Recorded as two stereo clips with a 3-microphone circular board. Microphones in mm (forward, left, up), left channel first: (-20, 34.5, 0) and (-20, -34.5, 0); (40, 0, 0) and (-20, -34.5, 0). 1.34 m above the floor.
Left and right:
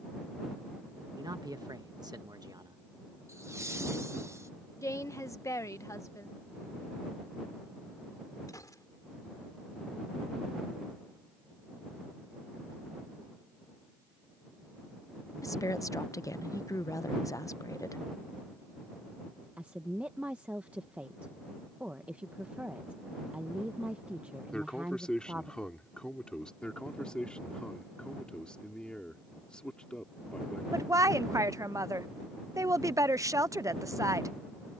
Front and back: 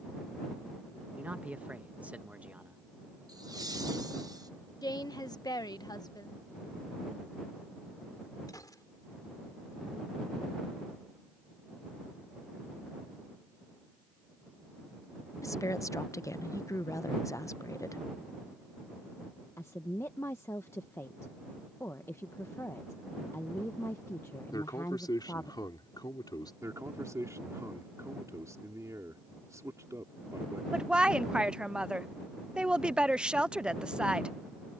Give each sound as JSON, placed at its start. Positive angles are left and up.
{"t": 1.2, "sound": "a man speaking", "azimuth_deg": -80}
{"t": 3.3, "sound": "laughter", "azimuth_deg": -130}
{"t": 4.8, "sound": "a woman speaking", "azimuth_deg": 50}
{"t": 8.5, "sound": "a gunshot", "azimuth_deg": 60}
{"t": 15.4, "sound": "a woman speaking", "azimuth_deg": 65}
{"t": 19.6, "sound": "a woman speaking", "azimuth_deg": -20}
{"t": 24.5, "sound": "a man speaking", "azimuth_deg": 10}
{"t": 26.6, "sound": "a man speaking", "azimuth_deg": 165}
{"t": 30.7, "sound": "a woman speaking", "azimuth_deg": -75}